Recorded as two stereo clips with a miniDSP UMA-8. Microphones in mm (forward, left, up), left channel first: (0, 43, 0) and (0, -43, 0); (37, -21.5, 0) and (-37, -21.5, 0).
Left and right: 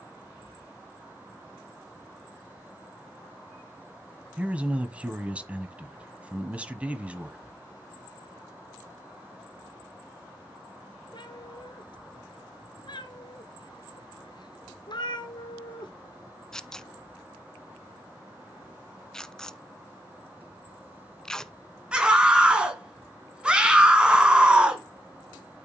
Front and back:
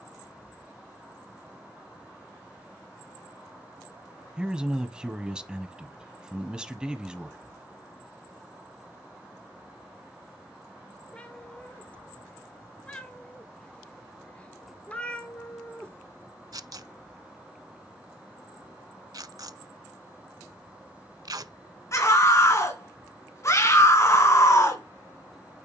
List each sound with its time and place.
4.4 s a man speaking: 125° right, 1.4 m
11.1 s a cat meowing: 70° left, 1.3 m
16.5 s tearing paper: 175° left, 0.5 m
21.9 s a scream: 15° right, 1.7 m